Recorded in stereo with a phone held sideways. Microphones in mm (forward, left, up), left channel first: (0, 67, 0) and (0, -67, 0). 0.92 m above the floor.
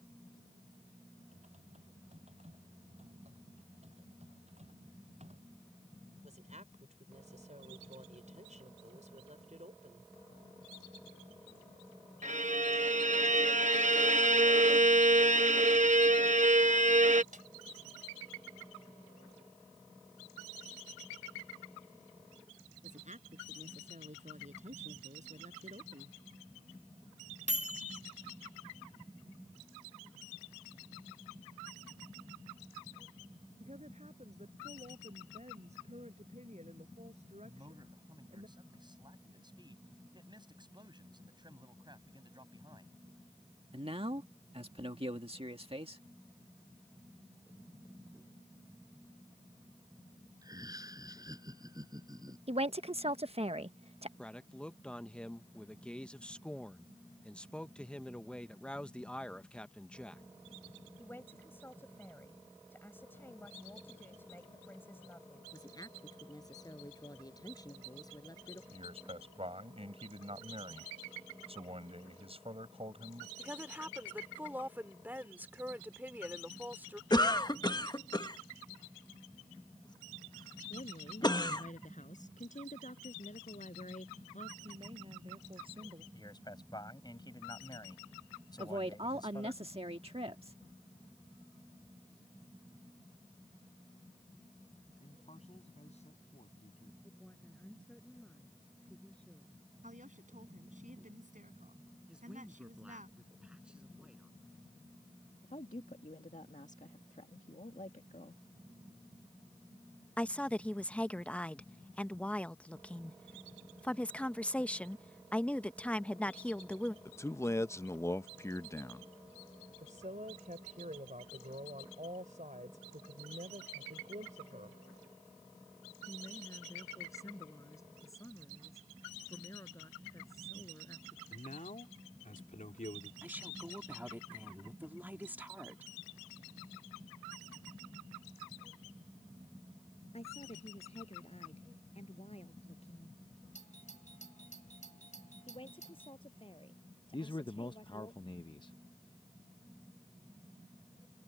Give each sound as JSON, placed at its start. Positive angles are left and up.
{"t": 1.3, "sound": "typing on a keyboard", "side_deg": -55}
{"t": 6.2, "sound": "a woman speaking", "side_deg": -65}
{"t": 12.2, "sound": "a violin", "side_deg": -65}
{"t": 17.3, "sound": "a snare drum", "side_deg": -85}
{"t": 22.8, "sound": "a woman speaking", "side_deg": -65}
{"t": 27.5, "sound": "a microwave", "side_deg": -60}
{"t": 33.6, "sound": "a woman speaking", "side_deg": -55}
{"t": 37.5, "sound": "a man speaking", "side_deg": -35}
{"t": 43.7, "sound": "a man speaking", "side_deg": -45}
{"t": 50.4, "sound": "laughter", "side_deg": -30}
{"t": 52.5, "sound": "a man speaking", "side_deg": -50}
{"t": 54.2, "sound": "a man speaking", "side_deg": 10}
{"t": 61.0, "sound": "a man speaking", "side_deg": 15}
{"t": 65.5, "sound": "a woman speaking", "side_deg": 30}
{"t": 68.7, "sound": "a man speaking", "side_deg": -50}
{"t": 73.4, "sound": "a woman speaking", "side_deg": -15}
{"t": 77.1, "sound": "a cough", "side_deg": 30}
{"t": 80.7, "sound": "a woman speaking", "side_deg": 70}
{"t": 84.6, "sound": "a woman speaking", "side_deg": -40}
{"t": 86.1, "sound": "a man speaking", "side_deg": 30}
{"t": 88.6, "sound": "a woman speaking", "side_deg": -50}
{"t": 95.0, "sound": "a man speaking", "side_deg": 55}
{"t": 97.0, "sound": "a woman speaking", "side_deg": 10}
{"t": 99.8, "sound": "a woman speaking", "side_deg": -70}
{"t": 102.1, "sound": "a man speaking", "side_deg": -5}
{"t": 105.4, "sound": "a woman speaking", "side_deg": 70}
{"t": 110.2, "sound": "a woman speaking", "side_deg": 10}
{"t": 117.0, "sound": "a man speaking", "side_deg": 20}
{"t": 119.8, "sound": "a woman speaking", "side_deg": -75}
{"t": 126.1, "sound": "a woman speaking", "side_deg": 25}
{"t": 131.3, "sound": "a man speaking", "side_deg": 75}
{"t": 133.2, "sound": "a woman speaking", "side_deg": -15}
{"t": 140.1, "sound": "a woman speaking", "side_deg": 50}
{"t": 143.6, "sound": "a doorbell", "side_deg": 65}
{"t": 145.5, "sound": "a man speaking", "side_deg": 45}
{"t": 147.1, "sound": "a man speaking", "side_deg": 35}